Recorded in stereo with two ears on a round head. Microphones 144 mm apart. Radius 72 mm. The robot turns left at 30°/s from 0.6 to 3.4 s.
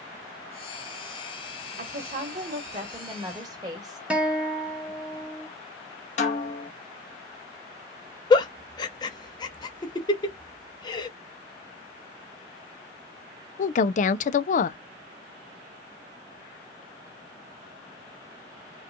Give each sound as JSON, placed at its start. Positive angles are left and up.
{"t": 1.8, "sound": "a woman speaking", "azimuth_deg": -105, "distance_m": 2.5}
{"t": 4.1, "sound": "a guitar", "side_deg": -10, "distance_m": 1.3}
{"t": 6.2, "sound": "a snare drum", "side_deg": 45, "distance_m": 1.2}
{"t": 8.3, "sound": "a giggle", "side_deg": 25, "distance_m": 0.7}
{"t": 13.6, "sound": "a woman speaking", "side_deg": 50, "distance_m": 0.5}